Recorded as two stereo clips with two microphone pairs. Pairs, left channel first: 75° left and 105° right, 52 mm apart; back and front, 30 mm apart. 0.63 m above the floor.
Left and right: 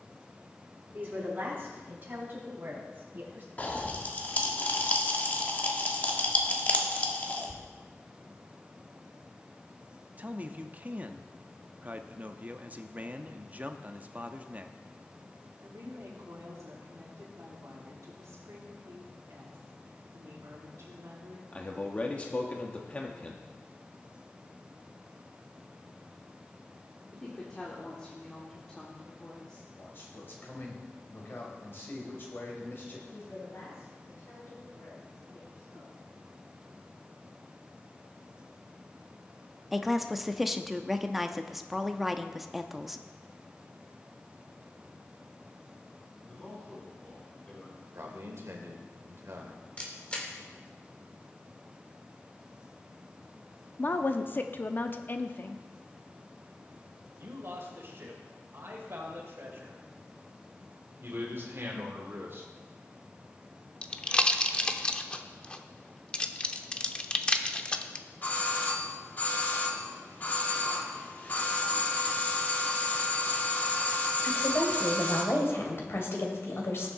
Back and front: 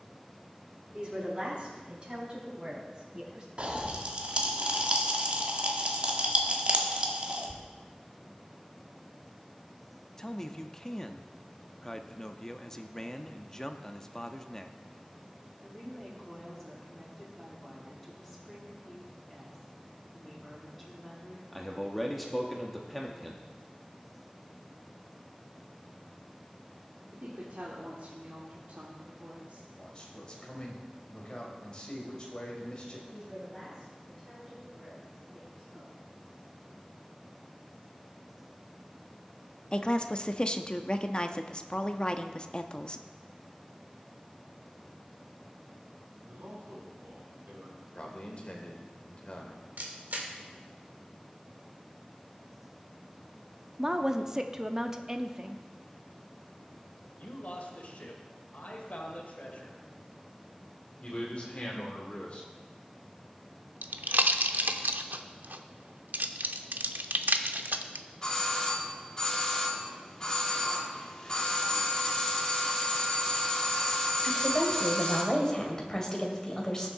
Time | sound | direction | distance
0.9 | a woman speaking | 55° right | 5 m
3.6 | a pop | 30° left | 1.5 m
10.2 | a man speaking | 120° right | 0.7 m
15.6 | a woman speaking | 80° right | 5 m
21.5 | a man speaking | 90° left | 1.1 m
27.1 | a woman speaking | straight ahead | 1.8 m
29.8 | a man speaking | 120° left | 3 m
33.1 | a woman speaking | 100° left | 5.5 m
39.7 | a woman speaking | 170° left | 0.6 m
46.2 | a man speaking | 5° left | 4.5 m
47.8 | a man speaking | 130° right | 2.5 m
49.8 | a camera shutter | 10° left | 2 m
53.8 | a woman speaking | 60° left | 0.8 m
57.2 | a man speaking | 145° right | 2 m
61.0 | a man speaking | 135° right | 2.0 m
63.8 | a pop | 5° left | 0.7 m
68.2 | a doorbell | 120° left | 1.5 m
74.2 | a woman speaking | 110° left | 2.5 m